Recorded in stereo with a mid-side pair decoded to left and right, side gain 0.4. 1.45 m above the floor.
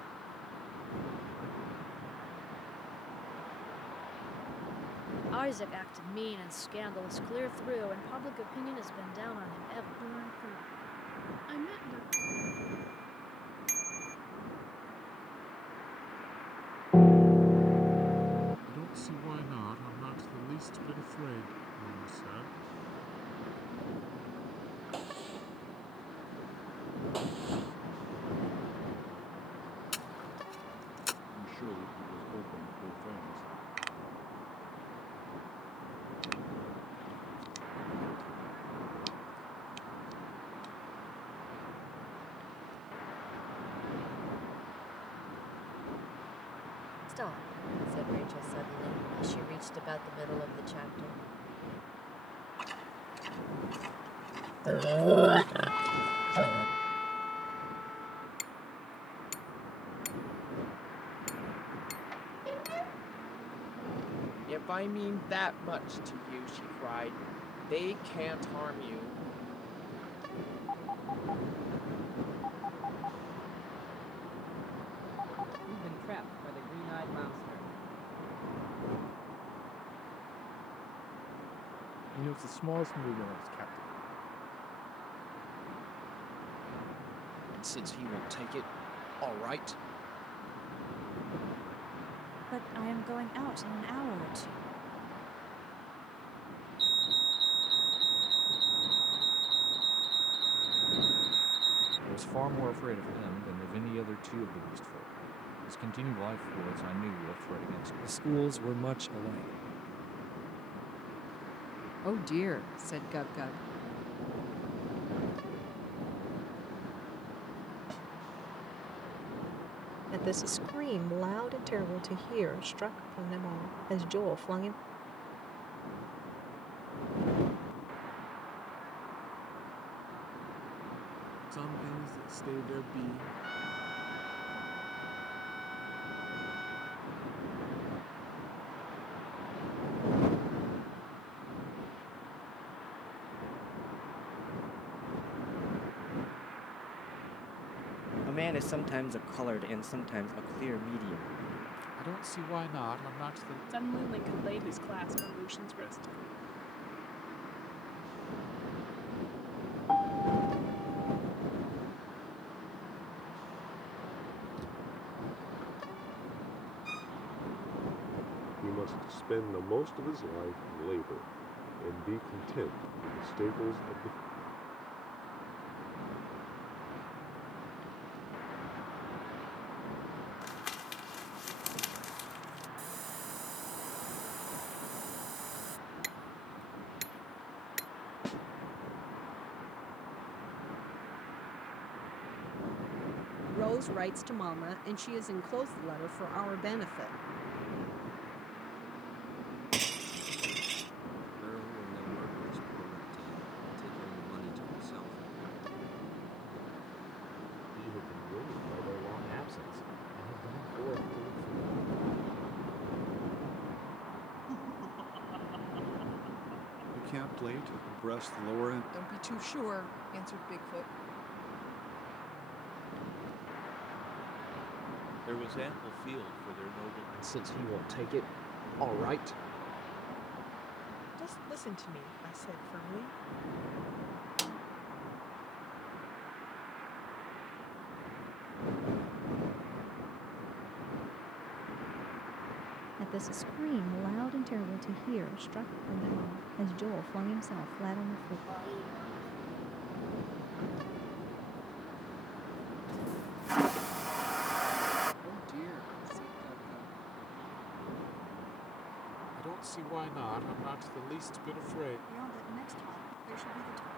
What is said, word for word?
Isaac acted mean and scandalous clear through, and public opinion has been down on him ever. I met I don't see why not. I'm not the least bit afraid, Mama said. I'm sure that he was open to things. Stop, said Rachel suddenly, as she reached about the middle of the chapter. If I mean that much to you, she cried, they can't harm you. We've been trapped by the green-eyed monster. He knows the smallest movement of his captive. And since he won't take it, all right. But I am going out in an hour or two. I was far more afraid of him than of any other two of the beast folk. His continued life was, I knew, a threat against me. The schools were much alike. Oh dear, said Gub Gub. At this, a scream, loud and terrible to hear, struck from them all, as Joel flung him. Some things that stay there be. A man is sometimes a colored and sometimes a clear medium. I don't see why not. I'm not the... Suddenly Lincoln laid his clasp on Lucian's wrist. He must spend the most of his life in labor and be content in the staples of the Rose writes to Mama, and she has enclosed the letter for our benefit. Earl will no murder his poor reptile, taking the money to himself. He had been worried by their long absence, and had gone forth to look for them. The cat plate, the breast lower end. Don't be too sure, answered Bigfoot. There was ample field for their noble... And since he won't take it, all right. Just listen to me, I said firmly. At this, a scream, loud and terrible to hear, struck from them all, as Joel flung himself flat on the floor. I don't see why not. I'm not the least bit afraid. Beyond that next one, there should be the top.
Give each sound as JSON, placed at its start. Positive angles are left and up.
{"t": 5.3, "sound": "a woman speaking", "azimuth_deg": 25}
{"t": 10.0, "sound": "a woman speaking", "azimuth_deg": -40}
{"t": 12.1, "sound": "a bicycle bell", "azimuth_deg": -35}
{"t": 16.9, "sound": "a piano", "azimuth_deg": 10}
{"t": 18.7, "sound": "a man speaking", "azimuth_deg": -55}
{"t": 24.9, "sound": "a gunshot", "azimuth_deg": -40}
{"t": 29.9, "sound": "breathing", "azimuth_deg": 40}
{"t": 31.3, "sound": "a man speaking", "azimuth_deg": 15}
{"t": 33.8, "sound": "a pop", "azimuth_deg": -65}
{"t": 47.1, "sound": "a woman speaking", "azimuth_deg": 0}
{"t": 52.6, "sound": "chewing", "azimuth_deg": -20}
{"t": 55.7, "sound": "a trumpet", "azimuth_deg": 25}
{"t": 58.4, "sound": "hammering", "azimuth_deg": 40}
{"t": 62.1, "sound": "a squeak", "azimuth_deg": -15}
{"t": 64.5, "sound": "a woman speaking", "azimuth_deg": 35}
{"t": 70.7, "sound": "a phone ringing", "azimuth_deg": 25}
{"t": 75.7, "sound": "a man speaking", "azimuth_deg": -45}
{"t": 82.2, "sound": "a man speaking", "azimuth_deg": 65}
{"t": 87.5, "sound": "a man speaking", "azimuth_deg": -45}
{"t": 92.5, "sound": "a woman speaking", "azimuth_deg": -55}
{"t": 96.8, "sound": "a fire alarm", "azimuth_deg": -45}
{"t": 102.1, "sound": "a man speaking", "azimuth_deg": -65}
{"t": 108.0, "sound": "a man speaking", "azimuth_deg": -50}
{"t": 112.0, "sound": "a woman speaking", "azimuth_deg": 40}
{"t": 117.9, "sound": "a snare drum", "azimuth_deg": -30}
{"t": 120.1, "sound": "a woman speaking", "azimuth_deg": -50}
{"t": 131.5, "sound": "a man speaking", "azimuth_deg": -60}
{"t": 133.4, "sound": "a trumpet", "azimuth_deg": -15}
{"t": 148.3, "sound": "a man speaking", "azimuth_deg": 30}
{"t": 152.0, "sound": "a man speaking", "azimuth_deg": 55}
{"t": 153.7, "sound": "a woman speaking", "azimuth_deg": -20}
{"t": 155.2, "sound": "a clink", "azimuth_deg": 25}
{"t": 159.9, "sound": "a piano", "azimuth_deg": 15}
{"t": 164.6, "sound": "a thud", "azimuth_deg": -60}
{"t": 166.8, "sound": "a violin", "azimuth_deg": -10}
{"t": 168.6, "sound": "a man speaking", "azimuth_deg": -15}
{"t": 180.4, "sound": "crumpling", "azimuth_deg": 60}
{"t": 182.8, "sound": "a hiss", "azimuth_deg": -70}
{"t": 186.0, "sound": "hammering", "azimuth_deg": -25}
{"t": 188.2, "sound": "a snare drum", "azimuth_deg": 0}
{"t": 193.5, "sound": "a woman speaking", "azimuth_deg": -65}
{"t": 199.7, "sound": "breaking glass", "azimuth_deg": -50}
{"t": 201.4, "sound": "a man speaking", "azimuth_deg": -40}
{"t": 207.8, "sound": "a man speaking", "azimuth_deg": -30}
{"t": 214.5, "sound": "laughter", "azimuth_deg": -40}
{"t": 216.9, "sound": "a man speaking", "azimuth_deg": -60}
{"t": 218.9, "sound": "a woman speaking", "azimuth_deg": 20}
{"t": 225.3, "sound": "a man speaking", "azimuth_deg": -10}
{"t": 227.1, "sound": "a man speaking", "azimuth_deg": -65}
{"t": 231.2, "sound": "a woman speaking", "azimuth_deg": 55}
{"t": 234.4, "sound": "a snare drum", "azimuth_deg": -5}
{"t": 243.0, "sound": "a woman speaking", "azimuth_deg": -45}
{"t": 248.5, "sound": "a toilet flushing", "azimuth_deg": -15}
{"t": 255.2, "sound": "a woman speaking", "azimuth_deg": -45}
{"t": 259.4, "sound": "a man speaking", "azimuth_deg": 10}
{"t": 262.1, "sound": "a woman speaking", "azimuth_deg": -55}